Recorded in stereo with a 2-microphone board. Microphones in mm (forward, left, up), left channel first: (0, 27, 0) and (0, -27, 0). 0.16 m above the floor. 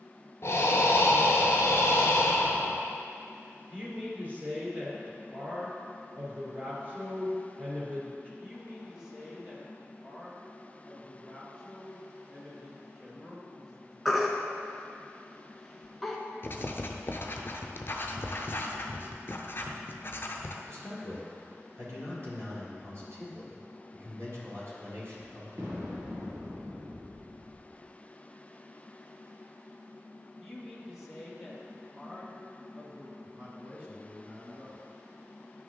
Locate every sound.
0.4 s breathing: 60° left (ahead or behind), 0.8 m
3.7 s a man speaking: 35° right (ahead or behind), 2 m
8.4 s a man speaking: 15° right (ahead or behind), 2 m
14.1 s a baby crying: centre (ahead or behind), 0.8 m
16.4 s writing: 45° left (ahead or behind), 0.6 m
20.6 s a man speaking: 55° right (ahead or behind), 2.5 m
25.6 s an explosion: 65° right (ahead or behind), 2.5 m
30.4 s a man speaking: 5° right (ahead or behind), 1.2 m
33.2 s a man speaking: 25° right (ahead or behind), 1.9 m